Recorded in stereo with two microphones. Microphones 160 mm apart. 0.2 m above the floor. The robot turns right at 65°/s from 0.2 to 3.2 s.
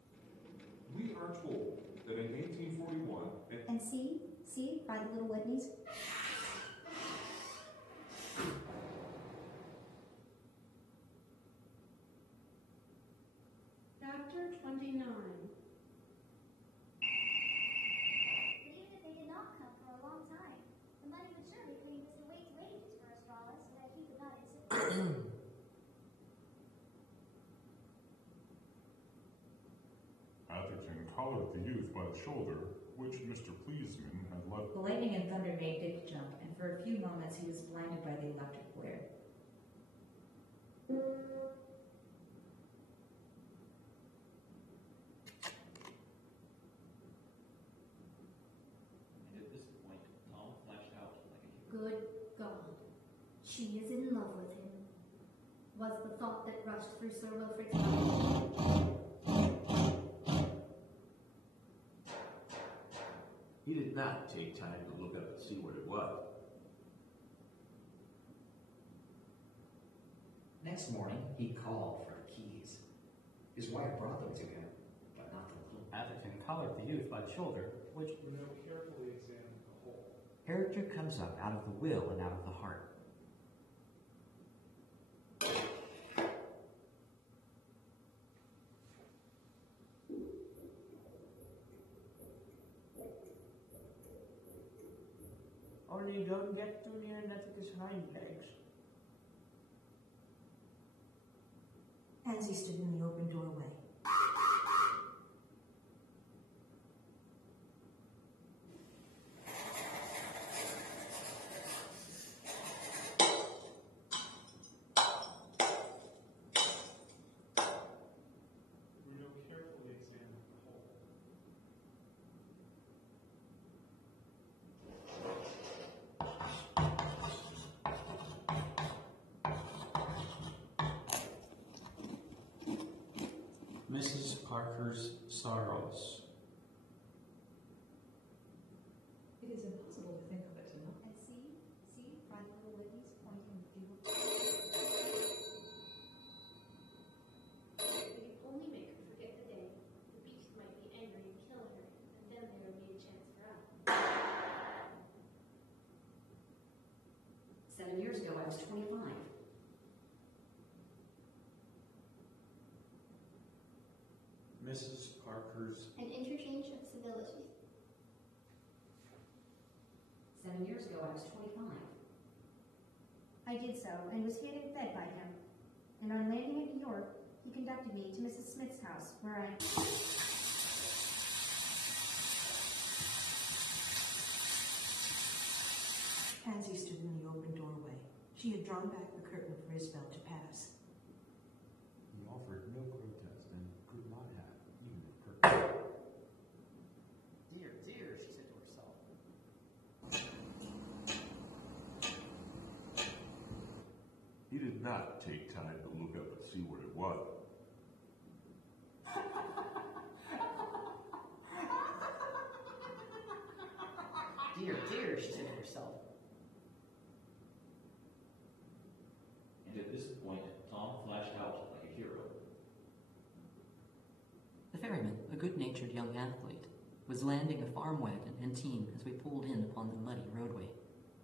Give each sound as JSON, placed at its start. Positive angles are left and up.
{"t": 0.9, "sound": "a man speaking", "azimuth_deg": -45, "distance_m": 3.5}
{"t": 3.7, "sound": "a woman speaking", "side_deg": 20, "distance_m": 1.2}
{"t": 5.8, "sound": "a cupboard door", "side_deg": 85, "distance_m": 4.0}
{"t": 8.7, "sound": "an explosion", "side_deg": -30, "distance_m": 2.5}
{"t": 14.0, "sound": "a woman speaking", "side_deg": -65, "distance_m": 3.5}
{"t": 17.0, "sound": "an alarm", "side_deg": 10, "distance_m": 0.7}
{"t": 18.6, "sound": "a woman speaking", "side_deg": -20, "distance_m": 1.2}
{"t": 24.7, "sound": "throat clearing", "side_deg": -35, "distance_m": 0.9}
{"t": 30.5, "sound": "a man speaking", "side_deg": 20, "distance_m": 1.1}
{"t": 34.7, "sound": "a woman speaking", "side_deg": -65, "distance_m": 3.5}
{"t": 40.9, "sound": "a piano", "side_deg": -75, "distance_m": 3.5}
{"t": 45.3, "sound": "tape being pulled", "side_deg": 20, "distance_m": 0.5}
{"t": 49.2, "sound": "a man speaking", "side_deg": -15, "distance_m": 3.0}
{"t": 51.7, "sound": "a woman speaking", "side_deg": -25, "distance_m": 2.5}
{"t": 57.7, "sound": "a drill", "side_deg": -35, "distance_m": 0.5}
{"t": 62.1, "sound": "a gunshot", "side_deg": -55, "distance_m": 3.0}
{"t": 63.7, "sound": "a man speaking", "side_deg": 25, "distance_m": 1.7}
{"t": 70.6, "sound": "a man speaking", "side_deg": 60, "distance_m": 3.0}
{"t": 75.9, "sound": "a man speaking", "side_deg": 15, "distance_m": 1.0}
{"t": 78.2, "sound": "a man speaking", "side_deg": -60, "distance_m": 4.0}
{"t": 80.5, "sound": "a man speaking", "side_deg": 15, "distance_m": 1.1}
{"t": 85.4, "sound": "dishes clattering", "side_deg": 50, "distance_m": 1.1}
{"t": 90.1, "sound": "scissors", "side_deg": 50, "distance_m": 2.0}
{"t": 95.9, "sound": "a woman speaking", "side_deg": 20, "distance_m": 1.2}
{"t": 102.2, "sound": "a woman speaking", "side_deg": -20, "distance_m": 1.9}
{"t": 104.0, "sound": "an alarm", "side_deg": 25, "distance_m": 1.6}
{"t": 108.7, "sound": "writing", "side_deg": 70, "distance_m": 3.5}
{"t": 113.2, "sound": "hammering", "side_deg": 50, "distance_m": 1.2}
{"t": 119.0, "sound": "a man speaking", "side_deg": 45, "distance_m": 2.0}
{"t": 124.8, "sound": "a squeak", "side_deg": -55, "distance_m": 2.5}
{"t": 126.2, "sound": "writing", "side_deg": 25, "distance_m": 1.0}
{"t": 131.1, "sound": "chewing", "side_deg": 35, "distance_m": 0.5}
{"t": 133.9, "sound": "a man speaking", "side_deg": -35, "distance_m": 1.3}
{"t": 139.4, "sound": "a woman speaking", "side_deg": -45, "distance_m": 3.5}
{"t": 141.0, "sound": "a woman speaking", "side_deg": 25, "distance_m": 1.4}
{"t": 144.1, "sound": "a phone ringing", "side_deg": -30, "distance_m": 0.7}
{"t": 148.1, "sound": "a woman speaking", "side_deg": 50, "distance_m": 3.0}
{"t": 153.9, "sound": "a clap", "side_deg": -15, "distance_m": 1.8}
{"t": 157.7, "sound": "a woman speaking", "side_deg": -55, "distance_m": 2.5}
{"t": 164.6, "sound": "a man speaking", "side_deg": -20, "distance_m": 2.0}
{"t": 166.0, "sound": "a woman speaking", "side_deg": -45, "distance_m": 2.0}
{"t": 170.3, "sound": "a woman speaking", "side_deg": -60, "distance_m": 4.0}
{"t": 173.5, "sound": "a woman speaking", "side_deg": 20, "distance_m": 1.5}
{"t": 179.6, "sound": "frying", "side_deg": -30, "distance_m": 0.8}
{"t": 186.4, "sound": "a woman speaking", "side_deg": -10, "distance_m": 1.7}
{"t": 192.1, "sound": "a man speaking", "side_deg": -20, "distance_m": 1.2}
{"t": 195.4, "sound": "a door slam", "side_deg": -15, "distance_m": 1.2}
{"t": 197.5, "sound": "a man speaking", "side_deg": -20, "distance_m": 1.1}
{"t": 200.0, "sound": "ticking", "side_deg": -20, "distance_m": 1.1}
{"t": 204.5, "sound": "a man speaking", "side_deg": 20, "distance_m": 1.0}
{"t": 209.1, "sound": "laughter", "side_deg": 30, "distance_m": 1.6}
{"t": 214.6, "sound": "a man speaking", "side_deg": -5, "distance_m": 1.3}
{"t": 219.7, "sound": "a man speaking", "side_deg": 60, "distance_m": 3.0}
{"t": 224.7, "sound": "a man speaking", "side_deg": 5, "distance_m": 1.0}